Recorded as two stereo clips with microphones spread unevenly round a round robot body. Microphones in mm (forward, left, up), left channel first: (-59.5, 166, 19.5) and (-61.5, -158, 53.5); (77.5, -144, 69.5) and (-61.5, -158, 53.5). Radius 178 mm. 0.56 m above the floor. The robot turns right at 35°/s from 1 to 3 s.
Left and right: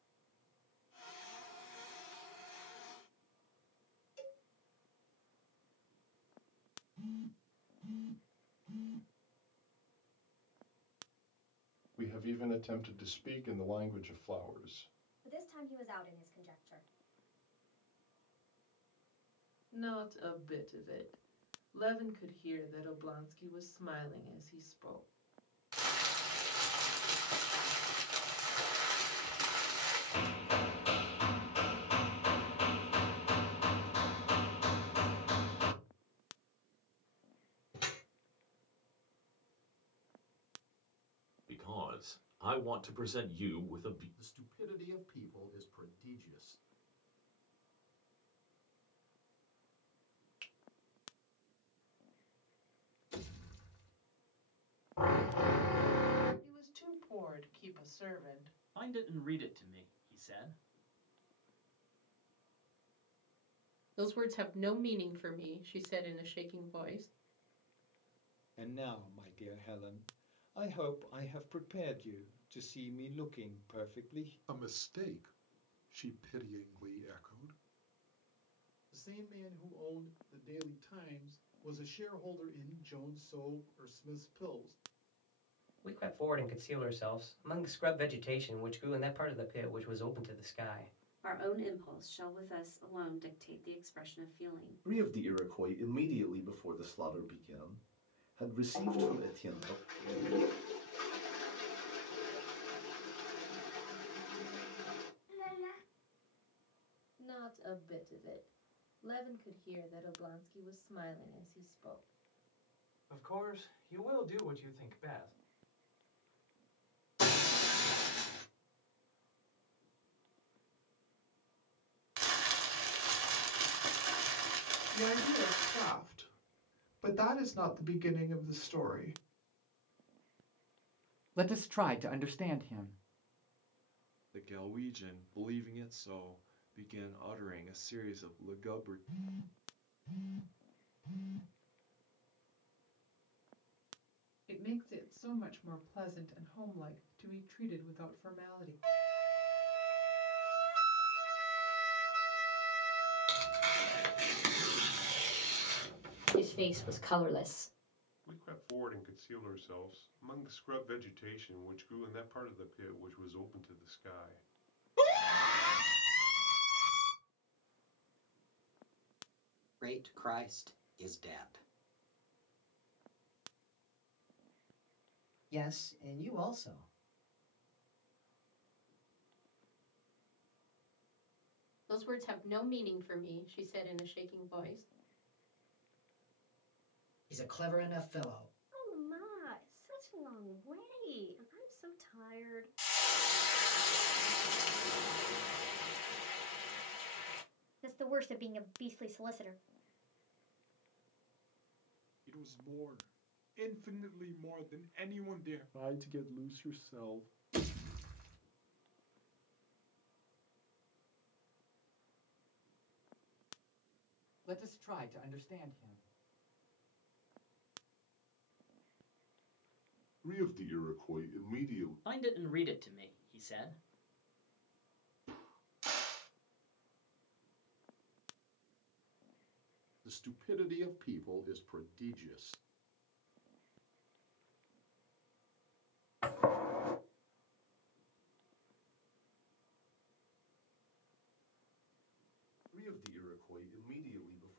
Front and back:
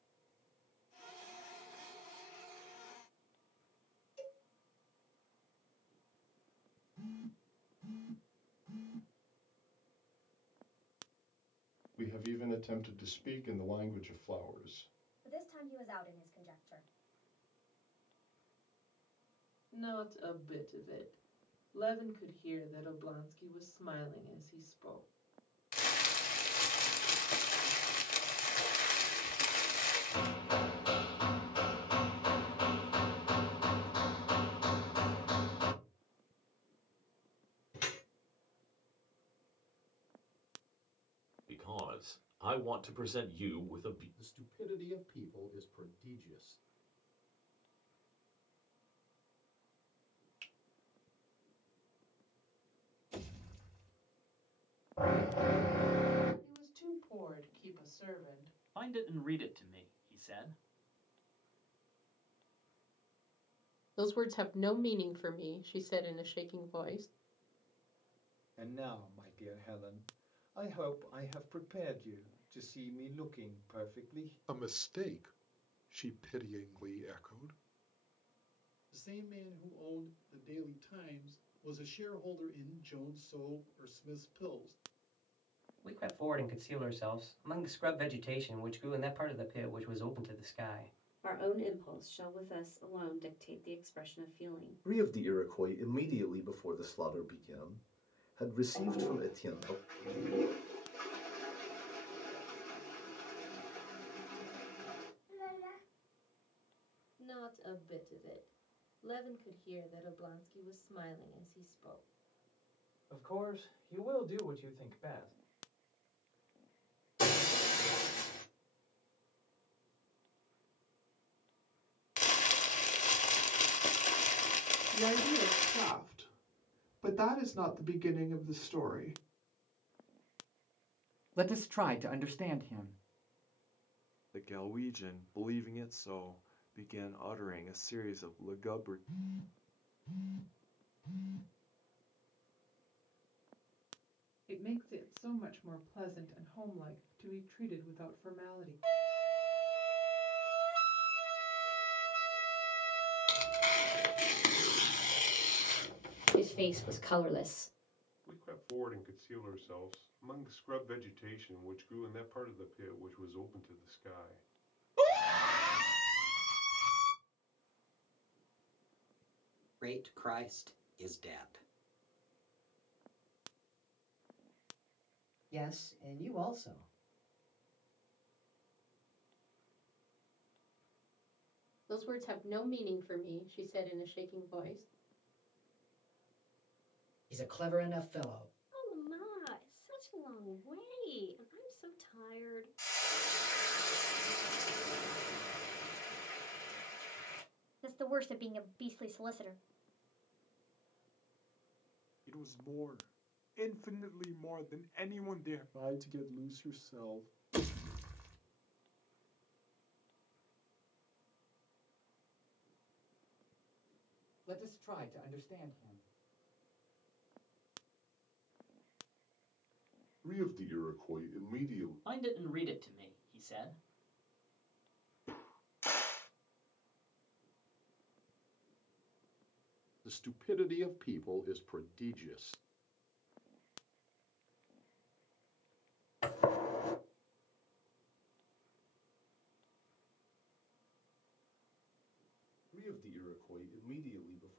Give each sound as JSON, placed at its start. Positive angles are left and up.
{"t": 4.2, "sound": "a cowbell", "azimuth_deg": 65, "distance_m": 2.5}
{"t": 7.0, "sound": "a phone buzzing", "azimuth_deg": -150, "distance_m": 1.1}
{"t": 12.0, "sound": "a man speaking", "azimuth_deg": 10, "distance_m": 1.6}
{"t": 15.2, "sound": "a woman speaking", "azimuth_deg": 80, "distance_m": 2.5}
{"t": 19.7, "sound": "a woman speaking", "azimuth_deg": 50, "distance_m": 1.7}
{"t": 25.7, "sound": "crumpling", "azimuth_deg": -10, "distance_m": 1.0}
{"t": 30.1, "sound": "hammering", "azimuth_deg": 45, "distance_m": 0.6}
{"t": 37.7, "sound": "dripping", "azimuth_deg": 10, "distance_m": 1.7}
{"t": 41.5, "sound": "a man speaking", "azimuth_deg": -170, "distance_m": 1.6}
{"t": 44.2, "sound": "a man speaking", "azimuth_deg": 60, "distance_m": 2.5}
{"t": 50.4, "sound": "a finger snap", "azimuth_deg": 180, "distance_m": 1.4}
{"t": 53.1, "sound": "a pop", "azimuth_deg": 140, "distance_m": 1.7}
{"t": 55.0, "sound": "a drill", "azimuth_deg": 80, "distance_m": 2.5}
{"t": 56.4, "sound": "a woman speaking", "azimuth_deg": 70, "distance_m": 2.5}
{"t": 58.8, "sound": "a man speaking", "azimuth_deg": -115, "distance_m": 1.4}
{"t": 64.0, "sound": "a woman speaking", "azimuth_deg": -45, "distance_m": 0.8}
{"t": 68.6, "sound": "a man speaking", "azimuth_deg": 140, "distance_m": 0.8}
{"t": 74.5, "sound": "a man speaking", "azimuth_deg": -100, "distance_m": 0.7}
{"t": 78.9, "sound": "a man speaking", "azimuth_deg": 10, "distance_m": 1.4}
{"t": 85.8, "sound": "a man speaking", "azimuth_deg": 150, "distance_m": 2.0}
{"t": 91.2, "sound": "a woman speaking", "azimuth_deg": 40, "distance_m": 1.9}
{"t": 94.8, "sound": "a man speaking", "azimuth_deg": -35, "distance_m": 1.0}
{"t": 98.7, "sound": "a toilet flushing", "azimuth_deg": 100, "distance_m": 1.2}
{"t": 105.3, "sound": "a child speaking", "azimuth_deg": 85, "distance_m": 1.0}
{"t": 107.2, "sound": "a woman speaking", "azimuth_deg": 25, "distance_m": 1.4}
{"t": 113.1, "sound": "a man speaking", "azimuth_deg": 75, "distance_m": 2.0}
{"t": 117.2, "sound": "breaking glass", "azimuth_deg": 25, "distance_m": 1.2}
{"t": 122.2, "sound": "crumpling", "azimuth_deg": -35, "distance_m": 0.7}
{"t": 124.9, "sound": "a woman speaking", "azimuth_deg": 145, "distance_m": 2.0}
{"t": 131.4, "sound": "a man speaking", "azimuth_deg": 175, "distance_m": 0.6}
{"t": 134.3, "sound": "a man speaking", "azimuth_deg": -65, "distance_m": 0.7}
{"t": 139.1, "sound": "a phone buzzing", "azimuth_deg": 20, "distance_m": 0.7}
{"t": 144.5, "sound": "a woman speaking", "azimuth_deg": 115, "distance_m": 1.7}
{"t": 148.8, "sound": "a flute", "azimuth_deg": -135, "distance_m": 1.2}
{"t": 153.3, "sound": "tearing paper", "azimuth_deg": -20, "distance_m": 1.1}
{"t": 156.4, "sound": "a woman speaking", "azimuth_deg": 10, "distance_m": 1.4}
{"t": 158.3, "sound": "a man speaking", "azimuth_deg": 100, "distance_m": 1.2}
{"t": 165.0, "sound": "a scream", "azimuth_deg": 135, "distance_m": 2.5}
{"t": 169.8, "sound": "a man speaking", "azimuth_deg": -170, "distance_m": 1.3}
{"t": 175.5, "sound": "a man speaking", "azimuth_deg": 110, "distance_m": 2.0}
{"t": 181.9, "sound": "a woman speaking", "azimuth_deg": 80, "distance_m": 1.9}
{"t": 187.3, "sound": "a man speaking", "azimuth_deg": 145, "distance_m": 2.5}
{"t": 188.7, "sound": "a woman speaking", "azimuth_deg": -5, "distance_m": 0.9}
{"t": 192.8, "sound": "frying", "azimuth_deg": 85, "distance_m": 1.3}
{"t": 197.8, "sound": "a woman speaking", "azimuth_deg": -160, "distance_m": 0.8}
{"t": 202.3, "sound": "a man speaking", "azimuth_deg": -60, "distance_m": 0.6}
{"t": 205.7, "sound": "a man speaking", "azimuth_deg": 180, "distance_m": 0.6}
{"t": 207.5, "sound": "a pop", "azimuth_deg": -135, "distance_m": 1.3}
{"t": 214.5, "sound": "a man speaking", "azimuth_deg": 55, "distance_m": 2.0}
{"t": 220.2, "sound": "a man speaking", "azimuth_deg": 140, "distance_m": 1.6}
{"t": 222.1, "sound": "a man speaking", "azimuth_deg": 140, "distance_m": 1.1}
{"t": 225.3, "sound": "a crack", "azimuth_deg": -75, "distance_m": 0.7}
{"t": 230.1, "sound": "a man speaking", "azimuth_deg": -85, "distance_m": 0.6}
{"t": 236.2, "sound": "a gunshot", "azimuth_deg": 0, "distance_m": 0.6}
{"t": 242.7, "sound": "a man speaking", "azimuth_deg": 35, "distance_m": 1.9}